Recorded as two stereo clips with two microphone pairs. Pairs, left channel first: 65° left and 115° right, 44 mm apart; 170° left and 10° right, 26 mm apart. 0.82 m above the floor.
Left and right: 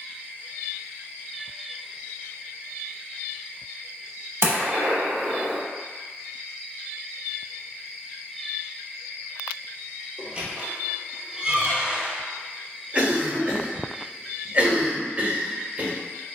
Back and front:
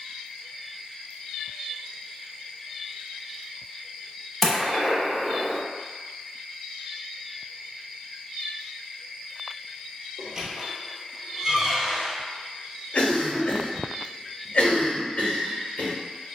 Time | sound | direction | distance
4.4 | a gunshot | 105° right | 0.8 m
10.2 | a squeak | 60° right | 1.0 m
12.9 | a cough | 170° right | 0.8 m